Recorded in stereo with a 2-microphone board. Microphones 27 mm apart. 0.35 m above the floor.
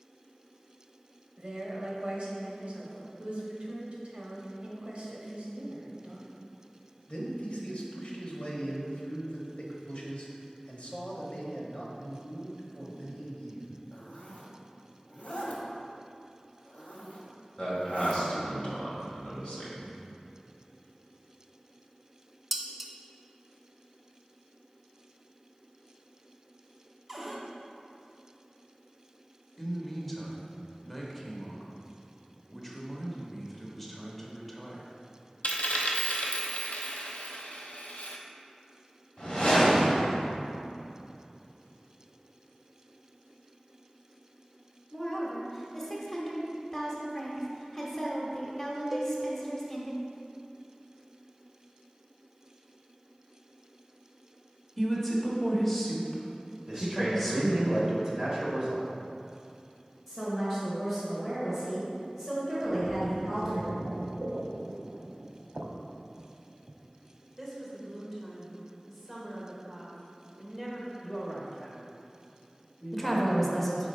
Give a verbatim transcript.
There likewise he met his uncle, who was returned to town in quest of his dinner at dawn. Then Theseus pushed his way in through the thick bushes and saw that they had not been moved for many years. That passed he went on, noticing. In the meantime, night came on, which reminded me that it was time to retire. Moreover, the six hundred thousand francs had settled the elderly spinster's infant. He would sit before his soup. This train soon led to its natural result. So much the worse of aware was he, so thoroughly had he altered. This was the blue time, the summer of the cloud, and never. You are right, Traveler. The traveler was less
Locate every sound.
1.4 s a woman speaking: 50° right (ahead or behind), 1.3 m
7.1 s a man speaking: 45° left (ahead or behind), 1.2 m
13.9 s a zipper: 65° left (ahead or behind), 1.1 m
17.6 s a man speaking: 40° left (ahead or behind), 1.9 m
22.5 s dishes clattering: 10° right (ahead or behind), 0.5 m
27.1 s a cupboard door: 10° right (ahead or behind), 0.8 m
29.6 s a man speaking: 10° left (ahead or behind), 0.9 m
35.4 s a dropped coin: 60° left (ahead or behind), 0.7 m
39.2 s a whoosh: 40° left (ahead or behind), 1.7 m
44.9 s a woman speaking: 15° left (ahead or behind), 1.1 m
48.9 s a cowbell: 5° right (ahead or behind), 0.8 m
54.8 s a woman speaking: 15° left (ahead or behind), 1.2 m
56.7 s a man speaking: 25° right (ahead or behind), 1.4 m
60.1 s a woman speaking: 5° left (ahead or behind), 1.8 m
62.6 s a splash: 80° right, 0.5 m
67.4 s a woman speaking: centre (ahead or behind), 1.0 m
71.0 s a man speaking: 20° left (ahead or behind), 1.0 m
72.9 s a woman speaking: 5° left (ahead or behind), 0.9 m